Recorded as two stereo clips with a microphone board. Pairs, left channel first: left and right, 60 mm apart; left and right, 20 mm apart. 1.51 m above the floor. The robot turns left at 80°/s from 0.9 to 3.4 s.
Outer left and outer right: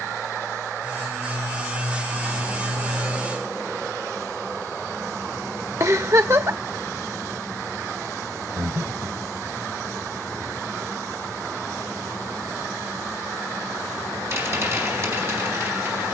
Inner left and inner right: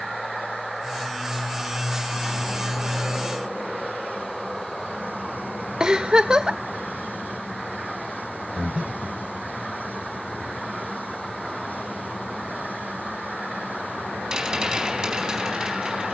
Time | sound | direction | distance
5.8 | a giggle | 55° right (ahead or behind) | 0.9 m
8.6 | breathing | 45° right (ahead or behind) | 0.7 m
14.3 | a rattle | 50° right (ahead or behind) | 4 m